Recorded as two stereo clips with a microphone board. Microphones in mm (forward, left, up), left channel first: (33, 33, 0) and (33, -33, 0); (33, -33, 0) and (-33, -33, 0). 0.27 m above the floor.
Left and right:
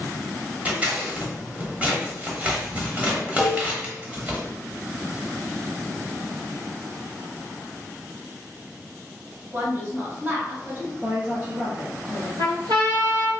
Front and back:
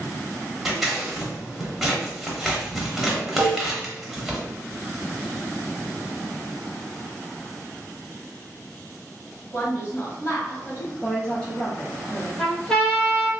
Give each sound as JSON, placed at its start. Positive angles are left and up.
{"t": 0.7, "sound": "scissors", "azimuth_deg": -105, "distance_m": 1.0}
{"t": 3.4, "sound": "dishes clattering", "azimuth_deg": 170, "distance_m": 0.6}
{"t": 9.5, "sound": "a woman speaking", "azimuth_deg": -40, "distance_m": 1.8}
{"t": 11.0, "sound": "a woman speaking", "azimuth_deg": -60, "distance_m": 1.3}
{"t": 12.4, "sound": "a trumpet", "azimuth_deg": -80, "distance_m": 1.3}